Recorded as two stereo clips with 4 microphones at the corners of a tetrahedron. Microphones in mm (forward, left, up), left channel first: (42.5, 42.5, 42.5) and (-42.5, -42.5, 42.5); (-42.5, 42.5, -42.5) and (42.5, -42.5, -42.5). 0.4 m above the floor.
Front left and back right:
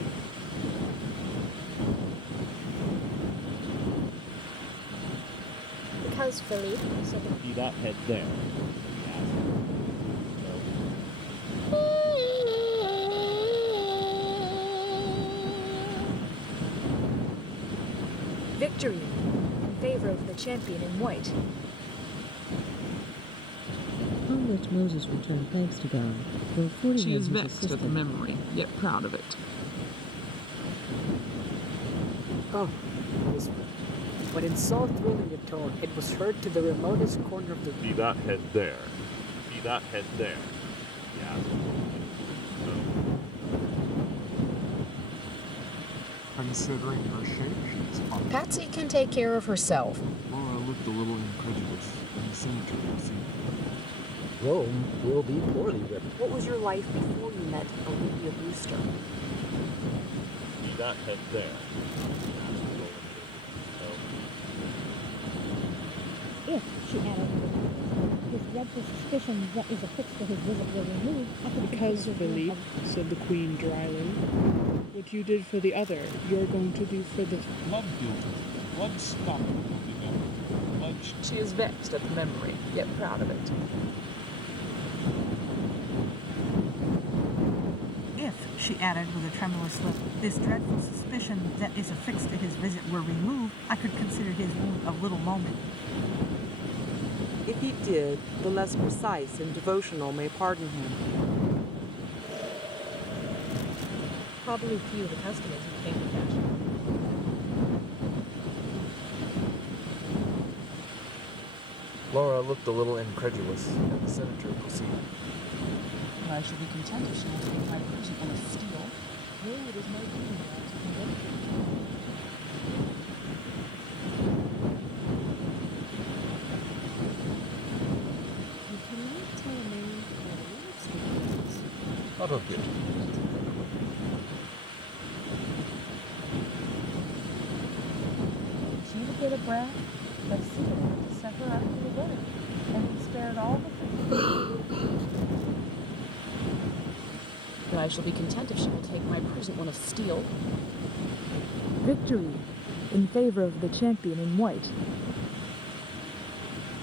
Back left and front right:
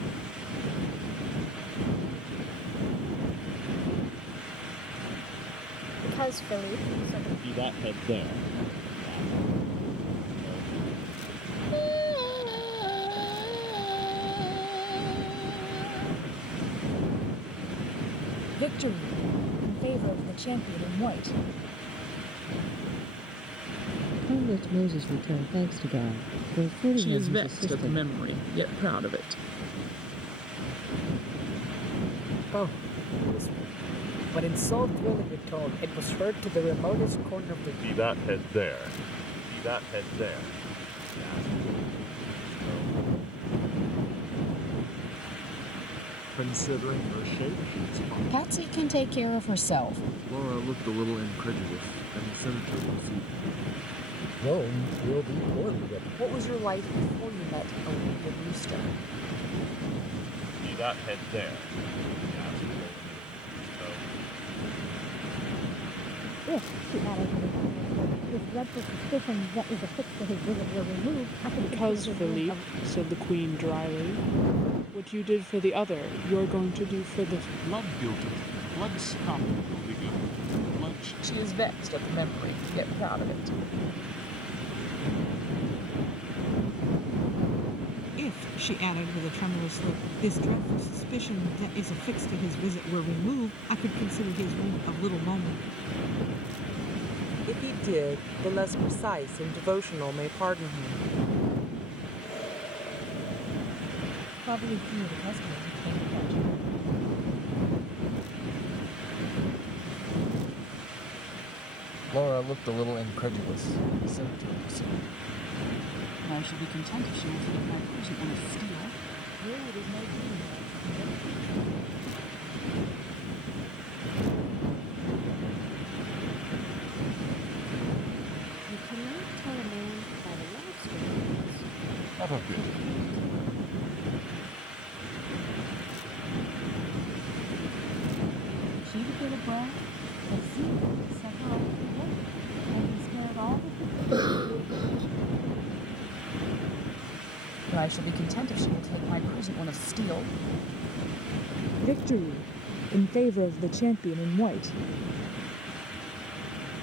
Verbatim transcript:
Because Philippe said to keep that head down. Victory in favor of the champion in white. Upon which Moses returned thanks to God for affording him his assistance. She is vexed at the memory, yet proud of it. Oh, it was, but in Saul thrilling it told, it was heard to the remotest corner of the... See that head there. See that head there. Considering her shape, she's on. Patsy can take care of herself. Laura looked a little incredulous, and the senator proceeded. Rome will be poorly represented. What was your life before you met Olivia Brewster? See that head there. If she had a his dreadful suspicion that was affixed to his visit were removed, I could because Philippe, said the Queen dryly, what you did for the other, you're going to do for the blood guilty, blood stopped together. Blood. She is vexed at the memory, yet proud of it. If, she added with a tremulous lip, this dreadful suspicion that is affixed to his visit were removed, I could consider his wound of little moment. If he did, the less precise and devotional may pardon him. Probably few of the customers who came to catch him. Laura looked a little incredulous. The senator proceeded. Well, I shall be content if she will take my person on a steal. No, it is my duty now to conduct you. You cannot tell a man by the last words. Not of good. She's a bit of brat, but see it to set her up for the day. And he spared all the food. But I shall be content if she will take my present one of steel. Victory in favor of the champion in white.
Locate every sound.
6.0 s a woman speaking: 165° left; by 7.3 s 145° right
7.4 s a man speaking: 65° right
11.7 s singing: 85° left
18.6 s a woman speaking: 135° left
24.1 s a woman speaking: 5° left
27.0 s a woman speaking: straight ahead
32.5 s a man speaking: 175° right
37.8 s a man speaking: 165° right
39.5 s a man speaking: 70° right
46.4 s a man speaking: 105° left
48.3 s a woman speaking: 140° left
50.3 s a man speaking: 30° left
54.4 s a man speaking: 125° left
56.2 s a woman speaking: 170° left
60.6 s a man speaking: 130° right
66.5 s a woman speaking: 155° right
71.6 s a woman speaking: 45° left
77.7 s a man speaking: 50° left
81.2 s a woman speaking: straight behind
88.2 s a woman speaking: 115° left
97.5 s a woman speaking: 90° right
102.2 s an explosion: 165° left
104.5 s a woman speaking: 40° right
112.1 s a man speaking: 170° left
116.2 s a woman speaking: 175° left
119.4 s a woman speaking: 75° right
128.7 s a woman speaking: 35° left
132.2 s a man speaking: 100° right
138.8 s a woman speaking: 75° right
144.0 s a cough: 95° right
147.7 s a woman speaking: 85° left
151.8 s a woman speaking: 120° left